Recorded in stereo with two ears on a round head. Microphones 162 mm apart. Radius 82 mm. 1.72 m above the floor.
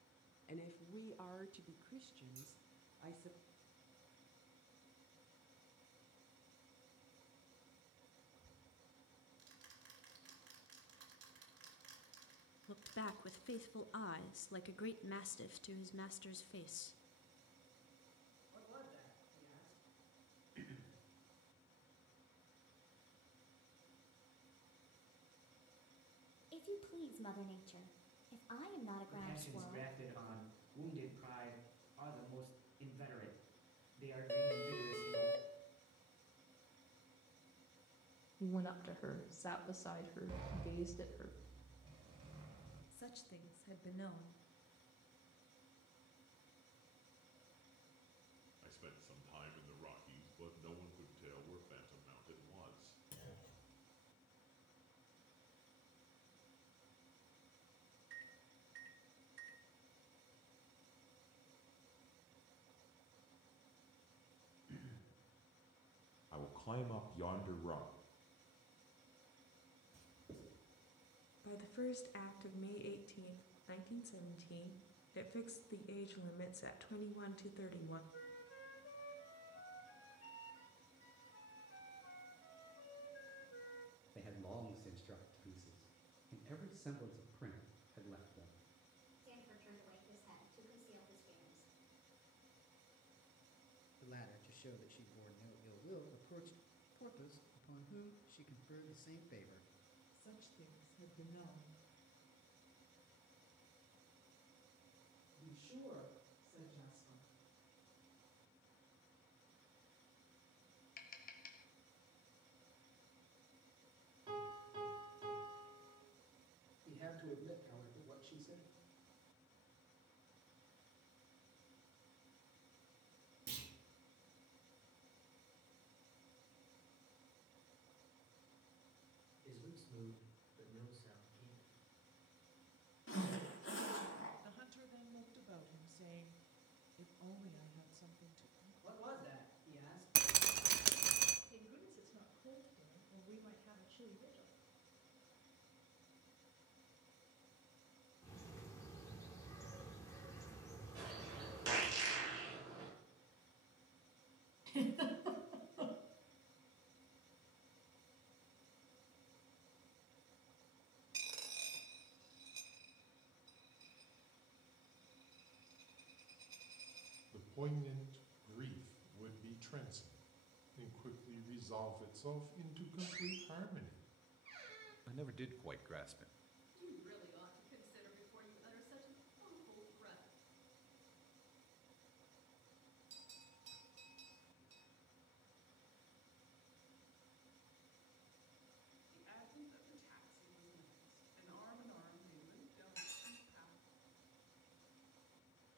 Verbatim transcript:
And if we are to be Christians, I suppose looked back with faithful eyes, like a great mastiff to his master's face. What was that? He asked. If you please, Mother Nature, if I am not a ground squirrel... Passions grafted on wounded pride are the most inveterate. They are green and vigorous in... He went up to her, sat beside her, and gazed at her. Such things had been known. I spent some time in the Rockies, but no one could tell where Phantom Mountain was. I will climb up yonder rock. By the first act of May eighteenth, nineteen seventeen, it fixed the age limits at twenty-one to thirty-one. They had long since dropped to pieces, and every semblance of print had left them. Sanford turned away his head to conceal his fears. The latter, to show that she bore no ill will, approached Porthos, upon whom she conferred the same favor. Such things have been known. Be sure, said Jasper. He had to admit, however, what she said. His lips moved, but no sound came. The hunter then looked about him, saying, "If only I had something to eat." What was that? He asked. Thank goodness it's not cold today, or we might have a chilly vigil. The poignant grief would be transient and quickly resolve itself into complete harmony. I never did quite grasp it. You really ought to consider before you utter such an awful threat. The advent of the taxi was announced, and arm in arm they limped down the steep path.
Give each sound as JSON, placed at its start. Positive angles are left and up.
{"t": 0.5, "sound": "a woman speaking", "side_deg": 45, "distance_m": 0.7}
{"t": 2.4, "sound": "scissors", "side_deg": -50, "distance_m": 5.0}
{"t": 8.4, "sound": "ticking", "side_deg": -70, "distance_m": 3.0}
{"t": 12.7, "sound": "a woman speaking", "side_deg": 75, "distance_m": 0.6}
{"t": 18.5, "sound": "a man speaking", "side_deg": -80, "distance_m": 3.0}
{"t": 20.6, "sound": "throat clearing", "side_deg": -45, "distance_m": 1.3}
{"t": 26.5, "sound": "a woman speaking", "side_deg": 30, "distance_m": 1.1}
{"t": 29.1, "sound": "a man speaking", "side_deg": -35, "distance_m": 4.0}
{"t": 34.3, "sound": "a doorbell", "side_deg": 10, "distance_m": 1.0}
{"t": 38.4, "sound": "a woman speaking", "side_deg": 15, "distance_m": 1.2}
{"t": 40.3, "sound": "a sliding door", "side_deg": -25, "distance_m": 1.8}
{"t": 42.9, "sound": "a woman speaking", "side_deg": 55, "distance_m": 1.0}
{"t": 48.6, "sound": "a man speaking", "side_deg": -35, "distance_m": 1.1}
{"t": 53.1, "sound": "a clunk", "side_deg": 50, "distance_m": 0.8}
{"t": 58.1, "sound": "a microwave", "side_deg": -70, "distance_m": 1.2}
{"t": 64.7, "sound": "throat clearing", "side_deg": -20, "distance_m": 8.0}
{"t": 66.3, "sound": "a man speaking", "side_deg": 30, "distance_m": 0.7}
{"t": 69.9, "sound": "writing", "side_deg": -15, "distance_m": 4.5}
{"t": 71.4, "sound": "a woman speaking", "side_deg": 65, "distance_m": 1.1}
{"t": 78.1, "sound": "a flute", "side_deg": 75, "distance_m": 2.5}
{"t": 84.2, "sound": "a man speaking", "side_deg": 5, "distance_m": 1.3}
{"t": 89.2, "sound": "a woman speaking", "side_deg": -15, "distance_m": 5.5}
{"t": 94.0, "sound": "a man speaking", "side_deg": 45, "distance_m": 1.1}
{"t": 100.1, "sound": "a woman speaking", "side_deg": 50, "distance_m": 1.7}
{"t": 105.3, "sound": "a woman speaking", "side_deg": -25, "distance_m": 6.5}
{"t": 111.0, "sound": "tapping", "side_deg": 50, "distance_m": 0.8}
{"t": 114.3, "sound": "a piano", "side_deg": -25, "distance_m": 3.0}
{"t": 116.8, "sound": "a man speaking", "side_deg": -25, "distance_m": 4.5}
{"t": 123.5, "sound": "a clunk", "side_deg": -55, "distance_m": 3.5}
{"t": 129.4, "sound": "a man speaking", "side_deg": -25, "distance_m": 4.5}
{"t": 133.1, "sound": "a zipper", "side_deg": 75, "distance_m": 3.0}
{"t": 134.4, "sound": "a woman speaking", "side_deg": -75, "distance_m": 1.4}
{"t": 138.8, "sound": "a man speaking", "side_deg": -55, "distance_m": 5.5}
{"t": 140.2, "sound": "dripping", "side_deg": -55, "distance_m": 0.6}
{"t": 141.5, "sound": "a woman speaking", "side_deg": -40, "distance_m": 2.5}
{"t": 148.2, "sound": "a bird", "side_deg": 20, "distance_m": 1.4}
{"t": 150.9, "sound": "a bird", "side_deg": -20, "distance_m": 4.5}
{"t": 154.7, "sound": "a giggle", "side_deg": -20, "distance_m": 1.9}
{"t": 161.1, "sound": "a dropped coin", "side_deg": -20, "distance_m": 1.6}
{"t": 167.3, "sound": "a man speaking", "side_deg": -25, "distance_m": 1.7}
{"t": 173.0, "sound": "a squeak", "side_deg": -35, "distance_m": 1.8}
{"t": 175.1, "sound": "a man speaking", "side_deg": 0, "distance_m": 0.8}
{"t": 176.8, "sound": "a woman speaking", "side_deg": -55, "distance_m": 4.0}
{"t": 183.1, "sound": "a bell", "side_deg": -35, "distance_m": 3.5}
{"t": 189.1, "sound": "a woman speaking", "side_deg": 80, "distance_m": 3.5}
{"t": 193.0, "sound": "dishes clattering", "side_deg": 15, "distance_m": 1.3}